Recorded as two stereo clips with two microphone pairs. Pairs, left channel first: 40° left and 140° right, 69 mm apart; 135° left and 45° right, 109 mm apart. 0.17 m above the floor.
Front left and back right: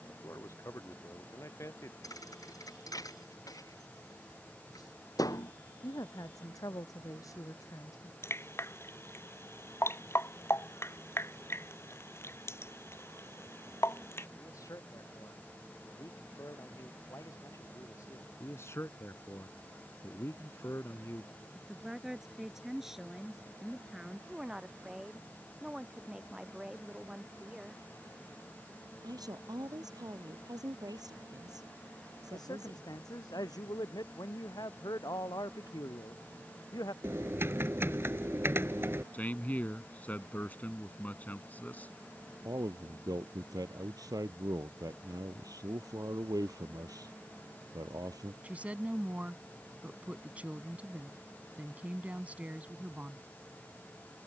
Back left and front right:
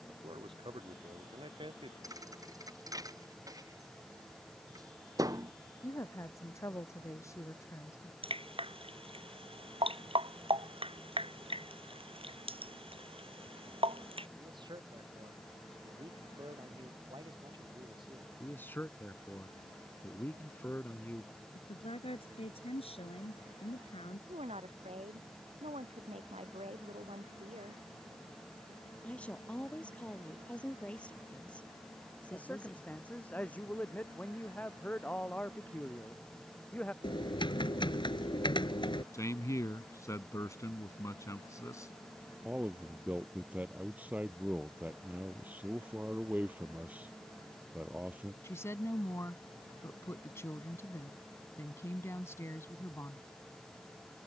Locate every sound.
0.1 s a man speaking: 5° right
2.0 s a thud: 10° left
5.8 s a woman speaking: 70° left
8.2 s dripping: 10° right
14.4 s a man speaking: straight ahead
18.4 s a man speaking: 70° left
21.6 s a woman speaking: 135° left
24.3 s a woman speaking: 60° right
29.0 s a woman speaking: 145° right
32.3 s a man speaking: 60° left
37.0 s typing on a keyboard: 170° left
39.1 s a man speaking: 90° left
42.5 s a man speaking: 120° right
48.4 s a woman speaking: 175° left